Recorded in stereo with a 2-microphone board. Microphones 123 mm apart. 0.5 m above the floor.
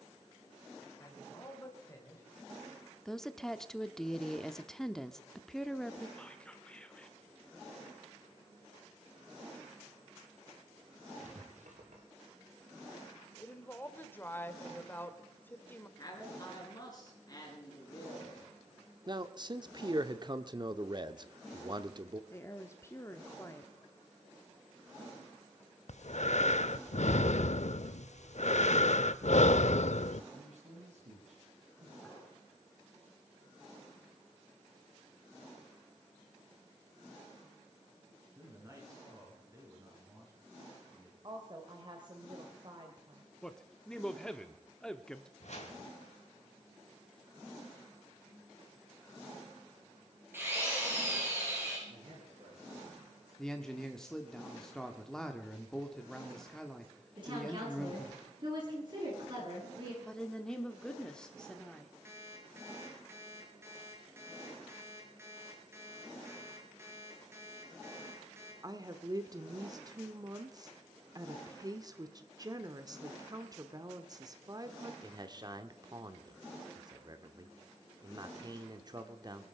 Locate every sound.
1.0 s a man speaking: 25° left (ahead or behind), 2.5 m
3.0 s a woman speaking: 5° left (ahead or behind), 0.7 m
6.2 s whispering: 10° left (ahead or behind), 1.5 m
11.2 s writing: 80° right, 3.5 m
13.4 s a woman speaking: 15° left (ahead or behind), 1.6 m
16.0 s a man speaking: 30° left (ahead or behind), 6 m
19.1 s a man speaking: 35° right (ahead or behind), 0.9 m
22.3 s a woman speaking: 20° left (ahead or behind), 1.0 m
25.9 s breathing: 70° left (ahead or behind), 0.5 m
30.3 s a man speaking: 75° right (ahead or behind), 3 m
32.0 s a clink: 10° left (ahead or behind), 6 m
38.4 s a man speaking: 25° right (ahead or behind), 7 m
41.2 s a woman speaking: 40° right (ahead or behind), 1.9 m
43.4 s a man speaking: 5° left (ahead or behind), 0.7 m
45.4 s a whoosh: 65° left (ahead or behind), 4 m
50.3 s a drill: 20° right (ahead or behind), 9.5 m
51.9 s a man speaking: 60° right (ahead or behind), 8.5 m
53.4 s a man speaking: 5° left (ahead or behind), 1.3 m
57.2 s a woman speaking: 40° right (ahead or behind), 8.5 m
60.0 s a woman speaking: 5° left (ahead or behind), 1.3 m
62.0 s an alarm clock: 20° right (ahead or behind), 3.5 m
68.6 s a woman speaking: 30° right (ahead or behind), 1.1 m
75.0 s a man speaking: 35° right (ahead or behind), 1.2 m